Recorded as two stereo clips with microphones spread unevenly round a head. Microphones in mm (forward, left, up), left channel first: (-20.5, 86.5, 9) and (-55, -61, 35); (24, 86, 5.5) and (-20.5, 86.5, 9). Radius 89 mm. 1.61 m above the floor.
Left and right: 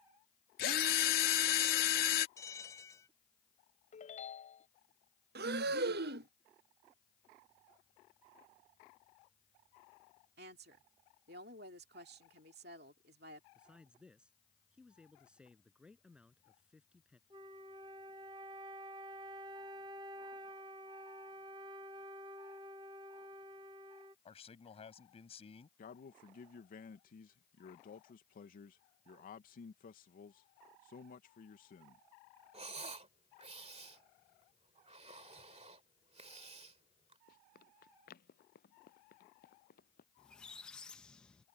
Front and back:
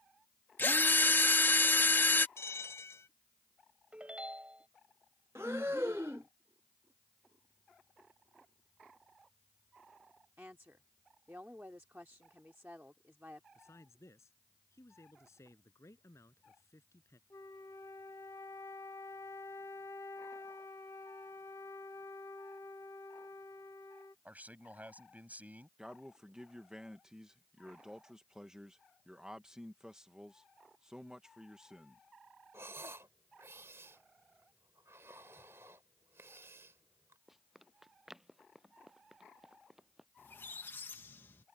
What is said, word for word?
Answer. The only way this question can be settled is by a... Besides this, he was able to save the great amount of fifty pennies. Our signal hasn't been seen. God will forgive your vanities, your adulterous pleasures, your obscene festivals, so much for your sin.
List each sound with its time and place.
0.6 s a drill: 35° left
2.4 s a bell: straight ahead
3.9 s a ringtone: 120° left
5.3 s breathing: 115° right
10.4 s a woman speaking: 105° right
13.6 s a man speaking: 20° right
17.3 s a flute: 35° right
24.2 s a man speaking: 125° left
25.8 s a man speaking: 105° left
32.5 s breathing: 145° right
37.3 s running footsteps: 95° left; by 40.1 s 100° left
40.2 s a squeak: 20° right